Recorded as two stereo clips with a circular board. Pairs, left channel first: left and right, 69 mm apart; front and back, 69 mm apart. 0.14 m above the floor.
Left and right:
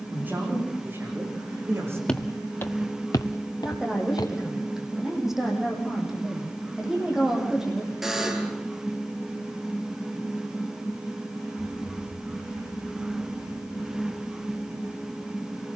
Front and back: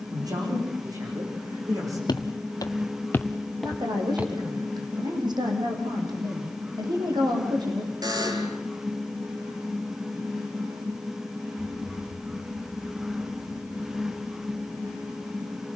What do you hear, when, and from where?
0.1 s a man speaking: 155° right, 9 m; by 2.0 s 140° right, 10 m
2.1 s footsteps: 15° left, 1.5 m; by 4.3 s 110° left, 1.5 m
3.6 s a woman speaking: 175° right, 6 m
8.0 s a buzzer: 175° right, 3 m
11.6 s an explosion: 170° left, 7 m